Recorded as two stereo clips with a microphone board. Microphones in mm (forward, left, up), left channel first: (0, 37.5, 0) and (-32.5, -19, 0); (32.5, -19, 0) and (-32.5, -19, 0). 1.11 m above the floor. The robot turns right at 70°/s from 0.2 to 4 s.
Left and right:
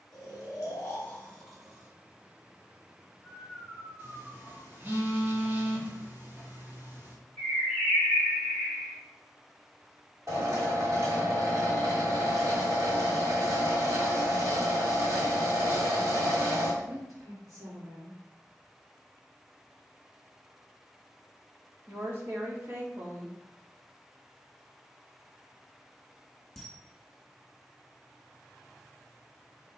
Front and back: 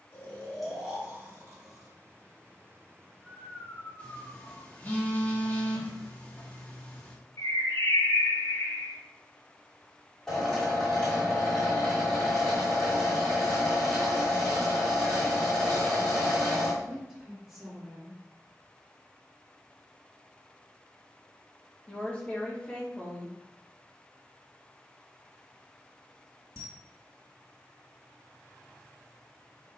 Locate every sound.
0.1 s snoring: 55° left, 1.1 m; by 4.7 s 40° right, 1.1 m
4.0 s a phone buzzing: 65° right, 1.1 m
7.4 s a bird: 20° right, 1.8 m
10.3 s a drill: 85° right, 2.5 m
16.8 s a woman speaking: 100° right, 2 m
21.9 s a woman speaking: 70° right, 1.4 m
26.6 s a camera shutter: 145° left, 1.4 m